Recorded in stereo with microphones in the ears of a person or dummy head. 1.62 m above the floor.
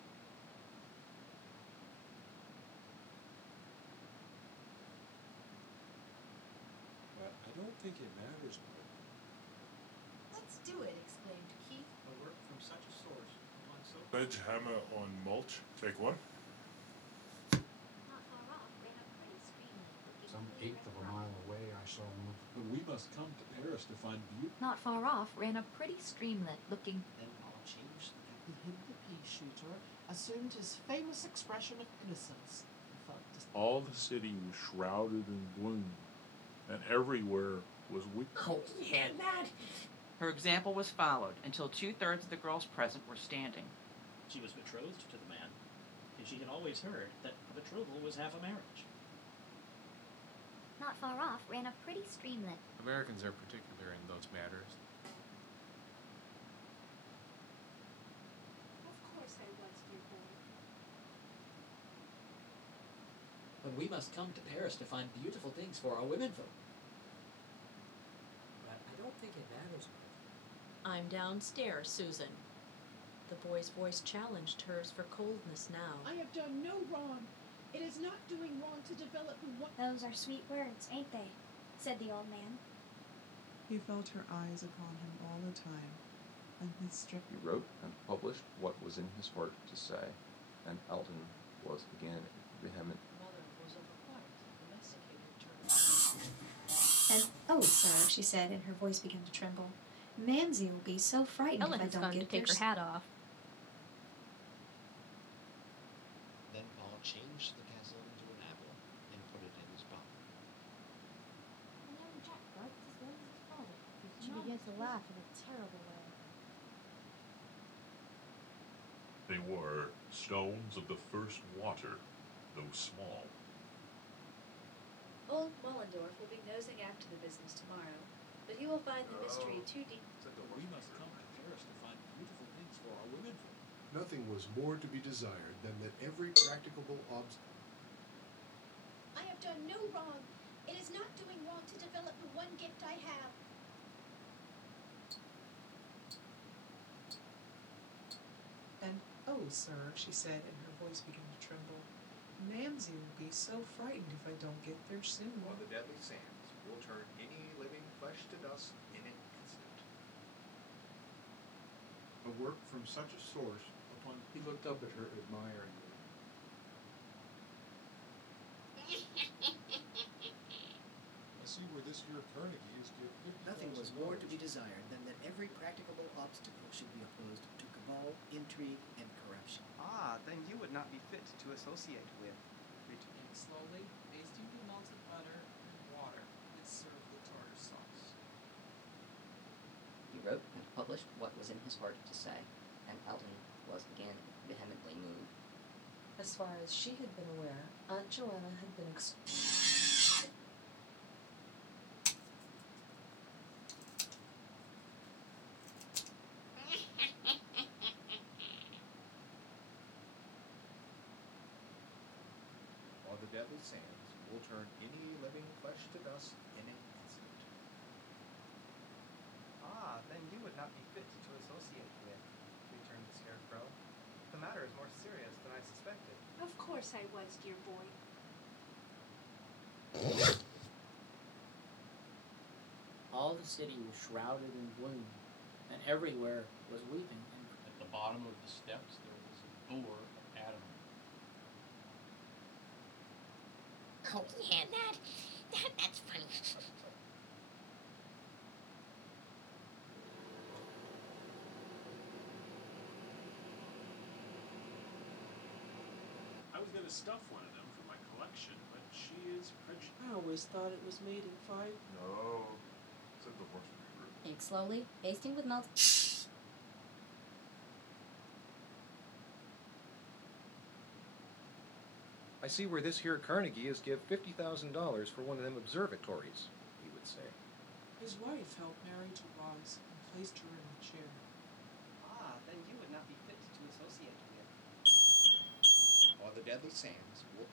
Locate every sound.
7.2 s a man speaking: 60° right (ahead or behind), 1.0 m
10.3 s a woman speaking: 80° right, 2.0 m
12.1 s a man speaking: 85° right, 1.9 m
14.1 s hammering: 70° right (ahead or behind), 0.7 m
18.1 s a woman speaking: 85° left, 1.2 m
20.3 s a man speaking: 20° right (ahead or behind), 1.0 m
22.5 s a man speaking: 55° right (ahead or behind), 0.9 m
24.6 s a woman speaking: 20° left (ahead or behind), 0.7 m
27.1 s a man speaking: 70° right (ahead or behind), 1.6 m
28.5 s a woman speaking: 15° right (ahead or behind), 1.0 m
33.5 s a man speaking: 15° left (ahead or behind), 0.5 m
38.4 s laughter: 20° left (ahead or behind), 1.0 m
40.2 s a woman speaking: 5° left (ahead or behind), 0.6 m
44.3 s a man speaking: 25° left (ahead or behind), 0.9 m
50.8 s a woman speaking: 15° left (ahead or behind), 0.5 m
52.8 s a man speaking: 80° right, 0.6 m
55.0 s a snare drum: 55° right (ahead or behind), 1.1 m
58.8 s a woman speaking: 50° right (ahead or behind), 1.2 m
63.6 s a man speaking: 30° left (ahead or behind), 1.4 m
68.6 s a man speaking: 70° right (ahead or behind), 1.2 m
70.8 s a woman speaking: 70° left (ahead or behind), 0.8 m
76.0 s a woman speaking: 45° right (ahead or behind), 0.6 m
79.8 s a woman speaking: 25° left (ahead or behind), 1.2 m
83.7 s a woman speaking: 50° left (ahead or behind), 0.7 m
87.3 s a man speaking: 20° left (ahead or behind), 0.6 m
93.1 s a woman speaking: 5° left (ahead or behind), 1.4 m
95.6 s a scream: 30° left (ahead or behind), 1.4 m
97.1 s a woman speaking: 75° right (ahead or behind), 1.8 m
101.6 s a woman speaking: 10° right (ahead or behind), 0.6 m
106.5 s a man speaking: 45° left (ahead or behind), 0.7 m
111.9 s a woman speaking: 15° left (ahead or behind), 0.8 m
114.2 s a woman speaking: 25° right (ahead or behind), 0.5 m
119.3 s a man speaking: 15° right (ahead or behind), 1.1 m
125.3 s a woman speaking: 50° right (ahead or behind), 1.6 m
129.0 s a man speaking: 70° left (ahead or behind), 1.1 m
130.4 s a man speaking: 40° left (ahead or behind), 0.7 m
133.9 s a man speaking: 40° right (ahead or behind), 1.0 m
136.4 s a cowbell: 75° left (ahead or behind), 1.1 m
139.2 s a woman speaking: 50° right (ahead or behind), 1.7 m
145.1 s ticking: 30° right (ahead or behind), 0.8 m
148.8 s a woman speaking: 90° right, 1.8 m
155.4 s a man speaking: 15° left (ahead or behind), 1.2 m
162.2 s a man speaking: 50° right (ahead or behind), 1.0 m
164.3 s a man speaking: 20° left (ahead or behind), 1.1 m
168.8 s laughter: 45° right (ahead or behind), 1.2 m
171.4 s a man speaking: 25° right (ahead or behind), 1.1 m
173.4 s a man speaking: 80° right, 1.1 m
179.8 s a man speaking: 65° left (ahead or behind), 0.6 m
183.2 s a woman speaking: 55° left (ahead or behind), 1.4 m
190.1 s a man speaking: 35° right (ahead or behind), 1.4 m
196.2 s a woman speaking: 15° left (ahead or behind), 1.3 m
199.3 s a zipper: 80° right, 2 m
202.1 s scissors: 55° left (ahead or behind), 1.0 m
206.6 s laughter: 15° left (ahead or behind), 0.8 m
213.0 s a man speaking: 30° right (ahead or behind), 0.8 m
219.6 s a man speaking: 10° right (ahead or behind), 1.1 m
226.4 s a woman speaking: 25° left (ahead or behind), 1.3 m
229.9 s a zipper: 30° left (ahead or behind), 0.6 m
233.1 s a man speaking: 30° right (ahead or behind), 0.8 m
237.7 s a man speaking: 10° right (ahead or behind), 0.9 m
244.0 s laughter: 45° right (ahead or behind), 0.6 m
249.9 s a microwave: 40° right (ahead or behind), 1.4 m
256.5 s a man speaking: 75° left (ahead or behind), 1.0 m
260.0 s a woman speaking: 50° right (ahead or behind), 1.7 m
261.8 s a man speaking: 20° left (ahead or behind), 1.5 m
264.2 s a woman speaking: 30° right (ahead or behind), 0.7 m
265.8 s a hiss: 60° right (ahead or behind), 1.2 m
272.4 s a man speaking: 10° left (ahead or behind), 0.5 m
278.0 s a woman speaking: 75° right (ahead or behind), 1.8 m
282.0 s a man speaking: 50° right (ahead or behind), 0.8 m
284.9 s an alarm: 15° right (ahead or behind), 1.0 m
286.2 s a man speaking: 50° right (ahead or behind), 0.8 m